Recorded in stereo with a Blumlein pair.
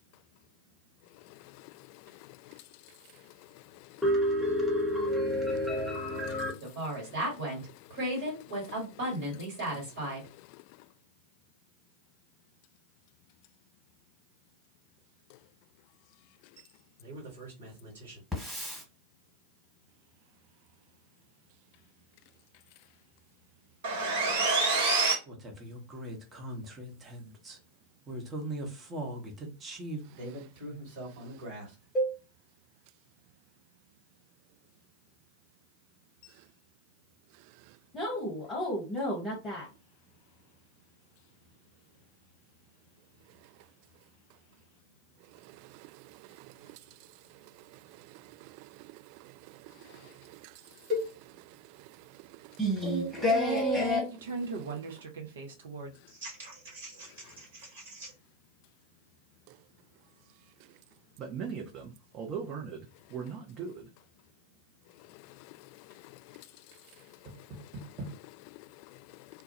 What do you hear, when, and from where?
4.0 s a piano: 5° left, 0.8 m
6.6 s a woman speaking: 55° right, 1.3 m
17.0 s a man speaking: 65° right, 1.4 m
18.3 s a hiss: straight ahead, 1.4 m
23.8 s sawing: 60° right, 0.9 m
25.2 s a woman speaking: 20° right, 0.9 m
30.1 s a man speaking: 55° right, 1.4 m
31.9 s a cowbell: 15° left, 0.8 m
37.9 s a woman speaking: 20° left, 0.9 m
50.9 s a cowbell: 25° right, 0.9 m
52.6 s singing: 5° left, 1.4 m
54.1 s a woman speaking: 60° right, 0.5 m
56.1 s scissors: 60° right, 1.4 m
61.2 s a man speaking: 30° right, 0.5 m
67.2 s knocking: 35° right, 0.9 m